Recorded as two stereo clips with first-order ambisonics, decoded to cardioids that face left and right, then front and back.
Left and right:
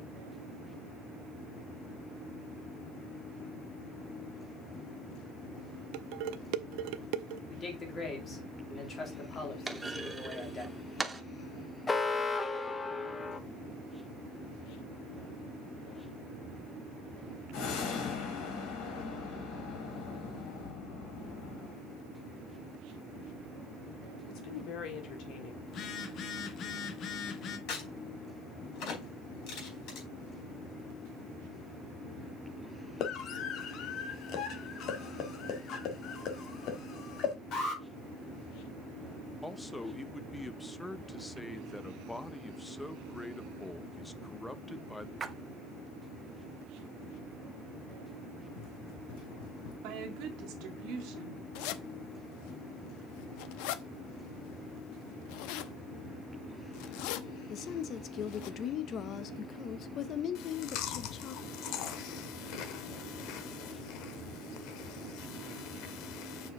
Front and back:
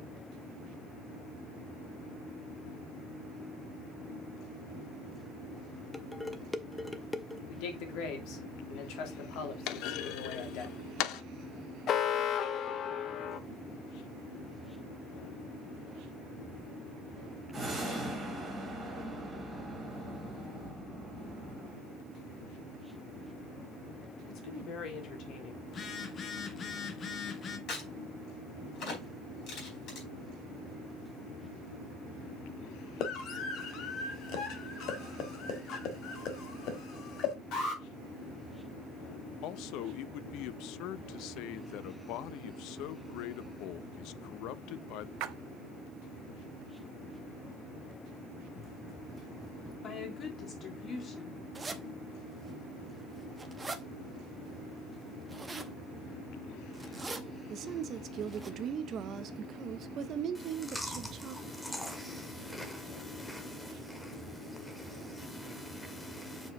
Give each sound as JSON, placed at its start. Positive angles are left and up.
{"t": 5.9, "sound": "dishes clattering", "azimuth_deg": -85, "distance_m": 0.6}
{"t": 7.5, "sound": "a man speaking", "azimuth_deg": 25, "distance_m": 2.5}
{"t": 9.7, "sound": "a clunk", "azimuth_deg": -10, "distance_m": 0.7}
{"t": 11.9, "sound": "an alarm", "azimuth_deg": 20, "distance_m": 0.6}
{"t": 17.5, "sound": "a whoosh", "azimuth_deg": 105, "distance_m": 3.0}
{"t": 24.3, "sound": "a woman speaking", "azimuth_deg": 50, "distance_m": 2.0}
{"t": 25.7, "sound": "a phone buzzing", "azimuth_deg": 55, "distance_m": 1.0}
{"t": 27.7, "sound": "a crack", "azimuth_deg": 55, "distance_m": 4.0}
{"t": 33.0, "sound": "a scream", "azimuth_deg": 45, "distance_m": 1.9}
{"t": 37.5, "sound": "an alarm", "azimuth_deg": 45, "distance_m": 4.0}
{"t": 39.4, "sound": "a man speaking", "azimuth_deg": 5, "distance_m": 0.5}
{"t": 45.2, "sound": "a splash", "azimuth_deg": -160, "distance_m": 0.6}
{"t": 48.5, "sound": "running footsteps", "azimuth_deg": 70, "distance_m": 3.0}
{"t": 49.8, "sound": "a woman speaking", "azimuth_deg": -60, "distance_m": 2.0}
{"t": 51.5, "sound": "a zipper", "azimuth_deg": 100, "distance_m": 0.7}
{"t": 57.5, "sound": "a woman speaking", "azimuth_deg": 135, "distance_m": 0.6}
{"t": 60.4, "sound": "chewing", "azimuth_deg": 85, "distance_m": 1.0}